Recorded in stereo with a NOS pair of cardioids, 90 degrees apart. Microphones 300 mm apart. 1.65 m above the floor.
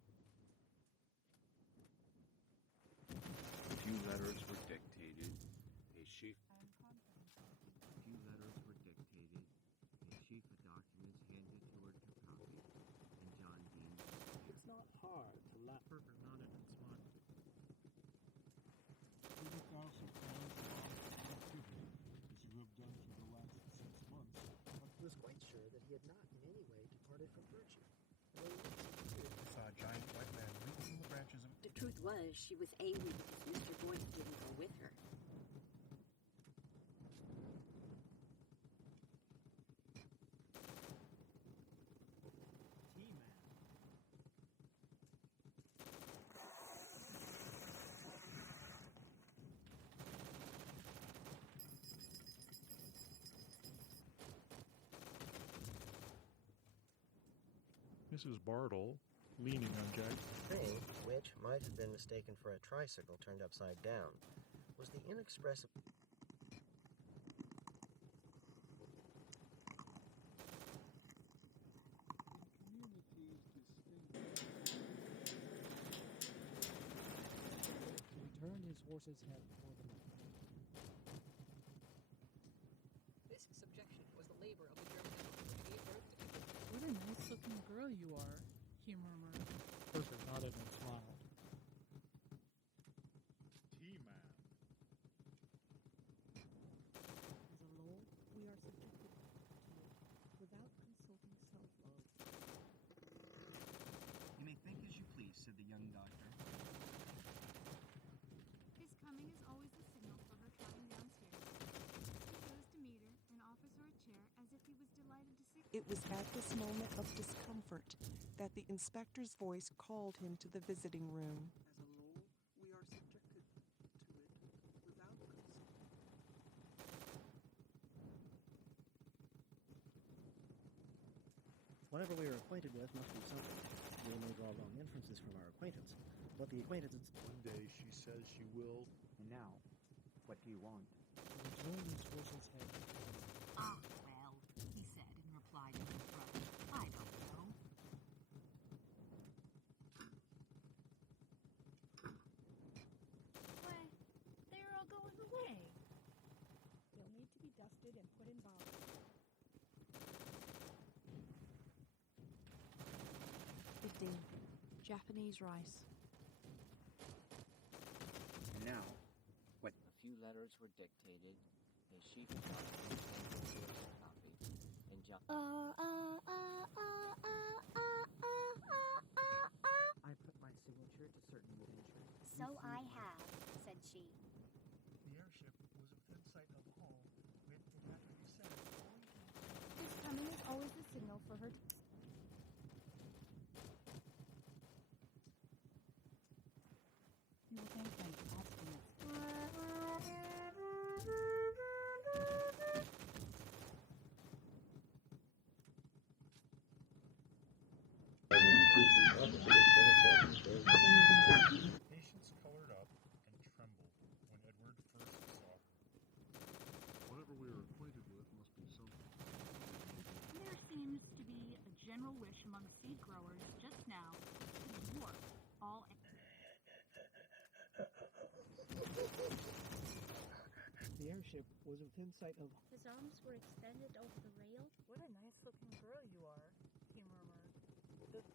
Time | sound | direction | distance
3.6 | a man speaking | 45° left | ?
6.5 | a woman speaking | 70° right | ?
7.9 | a man speaking | 50° right | ?
14.5 | a man speaking | 30° left | ?
15.9 | a man speaking | 65° right | ?
19.4 | a man speaking | 20° left | ?
25.0 | a man speaking | 65° right | ?
29.4 | a man speaking | 40° left | ?
31.6 | a woman speaking | 55° left | ?
42.9 | a man speaking | 55° right | ?
46.1 | tape being pulled | 10° left | ?
51.6 | keys jangling | 65° right | ?
58.1 | a man speaking | 60° left | ?
60.3 | a man speaking | 50° right | ?
65.8 | chewing | 10° right | ?
72.3 | a man speaking | 65° left | ?
74.1 | knocking | 45° left | ?
78.1 | a man speaking | straight ahead | ?
83.3 | a man speaking | 60° right | ?
86.7 | a woman speaking | 40° right | ?
89.9 | a man speaking | 20° left | ?
93.7 | a man speaking | 5° right | ?
97.5 | a woman speaking | 20° right | ?
102.9 | sawing | 10° left | ?
104.4 | a man speaking | 55° right | ?
108.8 | a woman speaking | straight ahead | ?
115.7 | a woman speaking | straight ahead | ?
121.7 | a woman speaking | 60° left | ?
131.9 | a man speaking | 40° right | ?
137.2 | a man speaking | 30° right | ?
139.2 | a man speaking | 5° right | ?
141.3 | a man speaking | 20° left | ?
143.6 | a woman speaking | 65° right | ?
149.9 | a door slam | 40° right | ?
153.6 | a woman speaking | 40° left | ?
157.0 | a woman speaking | 20° left | ?
163.8 | a woman speaking | 65° left | ?
168.5 | a man speaking | 35° right | ?
169.8 | a man speaking | 15° left | ?
175.3 | singing | 15° right | ?
180.0 | a man speaking | 50° left | ?
182.2 | a woman speaking | straight ahead | ?
185.1 | a man speaking | 60° right | ?
189.8 | a woman speaking | 15° left | ?
191.7 | scissors | 10° right | ?
197.5 | a woman speaking | 25° left | ?
199.0 | a flute | 10° right | ?
208.3 | a scream | 45° left | ?
211.9 | a man speaking | 30° right | ?
217.1 | a man speaking | 5° left | ?
220.3 | a woman speaking | 5° right | ?
226.0 | laughter | 35° right | ?
231.0 | a man speaking | 25° right | ?
232.7 | a woman speaking | 35° right | ?
234.9 | a woman speaking | 5° left | ?